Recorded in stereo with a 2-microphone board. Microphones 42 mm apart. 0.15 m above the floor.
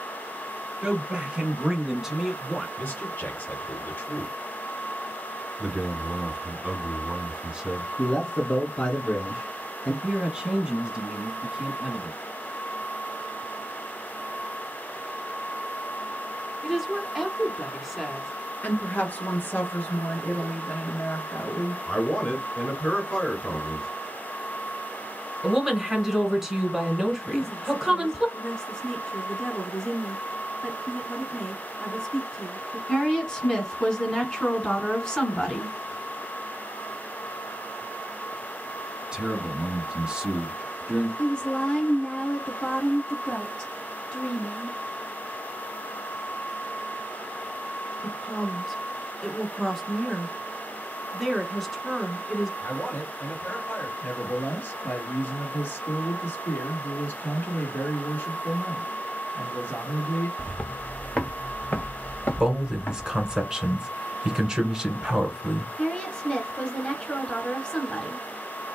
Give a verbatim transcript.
Go back and bring them to me at once. Mister Jeggs had told the truth. The dame laughed an ugly laugh and said, He left the boat by the bridge, and here a change in his demeanor became evident. It is what everybody says. And perhaps one suffers more in Italy than in America. We... I want it and a pair of fire tongs. A woman handed over to you by a notary. How commonplace! The restless nature of the devil that is in me. But be it what it may, I will speak to you. Harriet Smith was the natural daughter of somebody. A terrible moment ensued. During he was lying now at the bottom of the boat, dreaming. It comes. It will cross near. There, it has turned. It is... I want it, and a pair of fire. Nevertheless, by reason of his skill with the spear, he was come to a very worshipful knight, and was honorably... Bold in his conceptions, he contributed powerfully. Harriet Smith was the natural daughter of somebody.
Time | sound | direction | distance
0.8 | a man speaking | 25° right (ahead or behind) | 1.2 m
2.8 | a man speaking | 55° left (ahead or behind) | 2.5 m
5.6 | a man speaking | 20° right (ahead or behind) | 1.4 m
8.0 | a man speaking | 30° left (ahead or behind) | 1.9 m
10.0 | a man speaking | 20° right (ahead or behind) | 1.1 m
16.6 | a woman speaking | 5° right (ahead or behind) | 1.1 m
18.6 | a woman speaking | 50° left (ahead or behind) | 1.7 m
21.9 | a man speaking | 20° left (ahead or behind) | 1.8 m
25.4 | a woman speaking | 10° right (ahead or behind) | 1.5 m
27.3 | a woman speaking | 15° left (ahead or behind) | 1.7 m
32.9 | a woman speaking | 20° left (ahead or behind) | 1.7 m
39.1 | a man speaking | 20° right (ahead or behind) | 1.5 m
41.2 | a woman speaking | 30° left (ahead or behind) | 1.2 m
48.0 | a woman speaking | 5° left (ahead or behind) | 1.1 m
52.6 | a man speaking | 55° left (ahead or behind) | 2.5 m
54.0 | a man speaking | 45° left (ahead or behind) | 1.9 m
60.4 | footsteps | 10° left (ahead or behind) | 0.8 m
62.4 | a man speaking | 15° right (ahead or behind) | 1.2 m
65.8 | a woman speaking | 20° left (ahead or behind) | 1.4 m